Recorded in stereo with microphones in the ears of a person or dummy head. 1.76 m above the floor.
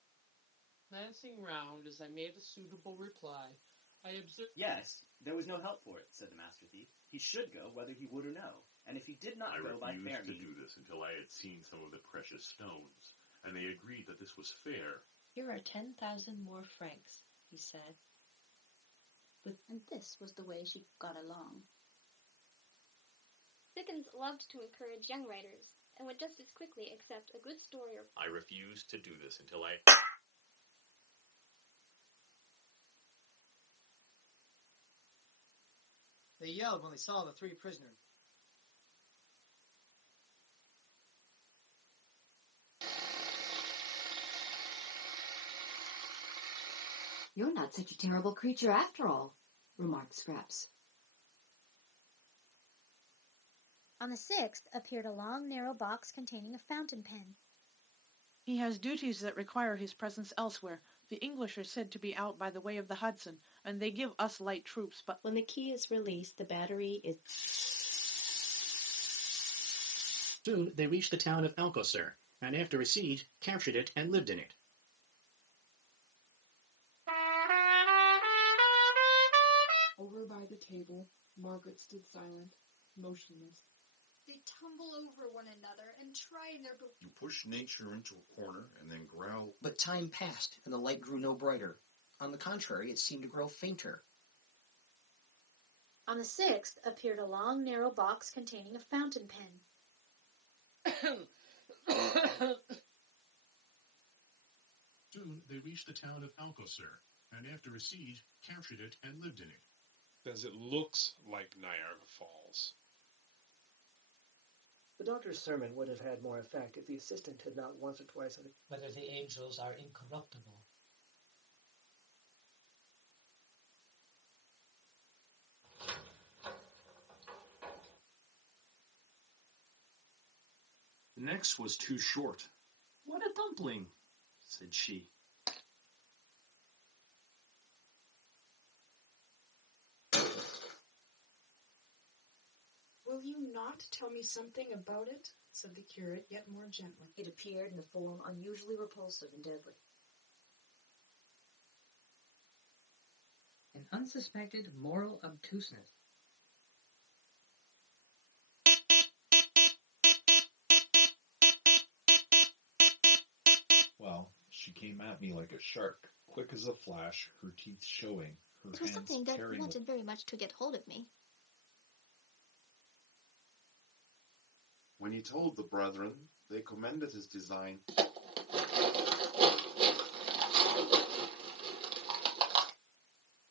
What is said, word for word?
Glancing round as I made a suitable reply, I observed... Yes, there was no help for it, said the Master Thief. He should go, whether he would or no. And if he did not I go by fair means... I refused to do this until I had seen some of the precious stones, and they agreed that this was fair. Here are ten thousand more francs, he said. With... And this was the way she got along. Dickens loved to encourage young writers, and would just as quickly accept a good story or... I refused to do this until I... They yelled when they saw the three prisoners. You're not such a terrible creature after all, remarked Scraps. On the sixth appeared a long, narrow box containing a fountain pen. He has duties that require his presence elsewhere. The English are said to be out by the way of the Hudson, and they give us light troops, but... When the key is released, the battery is... Soon they reached the town of Alcocer, and after a siege, captured it and lived in it. Over by the table, Margaret stood silent, motionless. They tumble over one another and try in their... You push nature into a corner and then growl... But time passed, and the light grew no brighter. On the contrary, it seemed to grow fainter. On the sixth appeared a long, narrow box containing a fountain pen. Soon they reached the town of Alcocer, and after a siege, captured it and lived in it. Because it looks like Niagara Falls. The doctor's sermon would have had more effect if the assistant had not once or twice said, whether the angels are incorruptible. The next was too short. What a dumpling, said she. Will you not tell me something about it? Said the curate, yet more gently. It appeared in a form unusually repulsive and deadly. An unsuspected moral obtuseness. Well, she came at me like a shark, quick as a flash, her teeth showing, her hands carrying... It was something that wanted very much to get hold of me. When he told the brethren, they commended his design.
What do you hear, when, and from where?
0.9 s a woman speaking: 20° left (ahead or behind), 2.0 m; by 4.5 s 50° right (ahead or behind), 1.7 m
4.6 s a man speaking: 20° left (ahead or behind), 1.7 m
9.5 s a man speaking: 75° left (ahead or behind), 1.5 m
15.4 s a woman speaking: 35° left (ahead or behind), 1.8 m
19.7 s a woman speaking: 25° left (ahead or behind), 1.8 m
23.8 s a woman speaking: 5° left (ahead or behind), 1.7 m
28.2 s a man speaking: 65° right (ahead or behind), 1.4 m
29.9 s a clap: 15° right (ahead or behind), 0.8 m
36.4 s a man speaking: 75° left (ahead or behind), 1.8 m
42.8 s sawing: 20° right (ahead or behind), 1.8 m
47.4 s a woman speaking: 65° left (ahead or behind), 1.0 m
54.0 s a woman speaking: 20° left (ahead or behind), 0.6 m
58.5 s a woman speaking: centre (ahead or behind), 0.6 m
65.2 s a woman speaking: 45° left (ahead or behind), 1.2 m
67.2 s a running tap: 75° left (ahead or behind), 3.5 m
70.5 s a man speaking: 55° right (ahead or behind), 0.9 m
77.1 s a trumpet: 50° right (ahead or behind), 1.4 m
80.0 s a woman speaking: 80° left, 3.5 m
84.3 s a woman speaking: 85° left, 3 m
87.0 s a man speaking: 80° left, 3 m
89.6 s a man speaking: 55° left (ahead or behind), 1.9 m
96.1 s a woman speaking: 70° right (ahead or behind), 1.4 m
100.8 s a cough: 55° right (ahead or behind), 0.7 m
105.1 s a man speaking: 80° left, 4.5 m
110.2 s a man speaking: 35° right (ahead or behind), 1.0 m
115.0 s a man speaking: 65° right (ahead or behind), 1.4 m
118.7 s a man speaking: 25° right (ahead or behind), 2 m
125.6 s a cupboard door: 5° right (ahead or behind), 2.0 m
131.2 s a man speaking: 70° right (ahead or behind), 1.6 m
135.5 s tapping: 5° right (ahead or behind), 0.7 m
140.1 s breaking glass: 65° left (ahead or behind), 3.5 m
143.1 s a woman speaking: 80° left, 4 m
147.2 s a woman speaking: 85° left, 4 m
153.7 s a man speaking: 65° left (ahead or behind), 3 m
158.7 s an alarm: 45° right (ahead or behind), 0.6 m
164.0 s a man speaking: 35° left (ahead or behind), 1.3 m
168.7 s a woman speaking: 65° left (ahead or behind), 0.8 m
175.0 s a man speaking: 80° left, 4 m
177.9 s dishes clattering: 30° right (ahead or behind), 1.5 m